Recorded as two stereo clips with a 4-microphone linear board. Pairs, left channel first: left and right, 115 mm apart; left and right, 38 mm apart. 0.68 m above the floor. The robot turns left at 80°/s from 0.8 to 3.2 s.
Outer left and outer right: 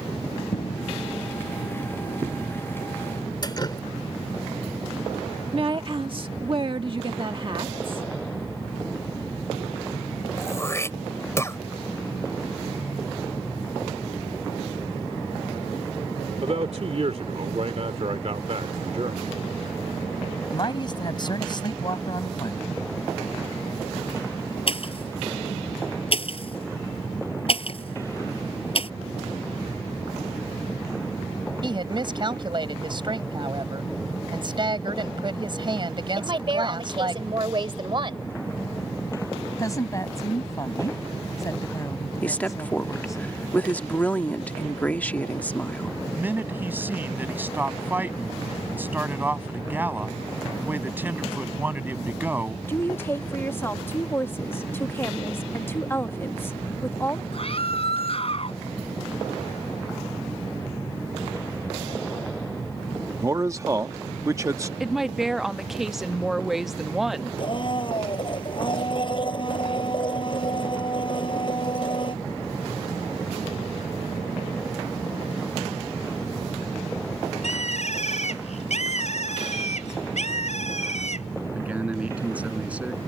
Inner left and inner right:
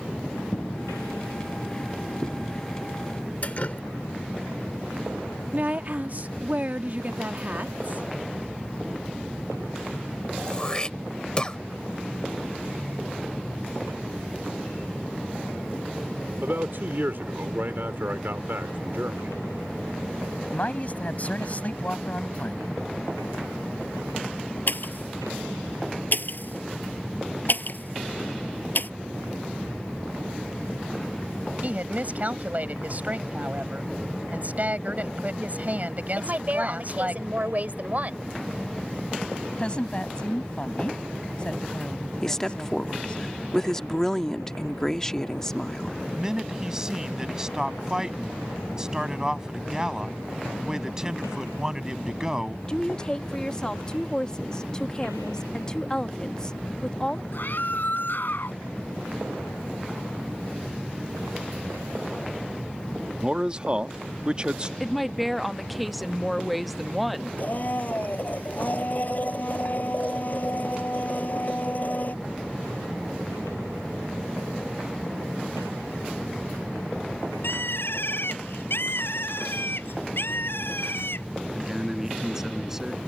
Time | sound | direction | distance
0.5 | footsteps | 50° left (ahead or behind) | ?
3.4 | dripping | 40° left (ahead or behind) | ?
5.5 | a woman speaking | 50° right (ahead or behind) | ?
10.4 | throat clearing | 25° left (ahead or behind) | ?
16.4 | a man speaking | 65° right (ahead or behind) | ?
20.5 | a man speaking | 40° left (ahead or behind) | ?
24.7 | a pop | 55° left (ahead or behind) | ?
31.6 | a woman speaking | 45° right (ahead or behind) | ?
36.2 | a woman speaking | 45° right (ahead or behind) | ?
39.6 | a woman speaking | 30° left (ahead or behind) | ?
42.2 | a woman speaking | 15° left (ahead or behind) | ?
46.1 | a man speaking | 15° right (ahead or behind) | ?
52.7 | a woman speaking | 20° left (ahead or behind) | ?
57.3 | a scream | 55° left (ahead or behind) | ?
63.2 | a man speaking | 25° right (ahead or behind) | ?
64.8 | a woman speaking | 5° right (ahead or behind) | ?
67.4 | a blender | 45° left (ahead or behind) | ?
77.4 | a bird | 75° left (ahead or behind) | ?
81.5 | a man speaking | 10° right (ahead or behind) | ?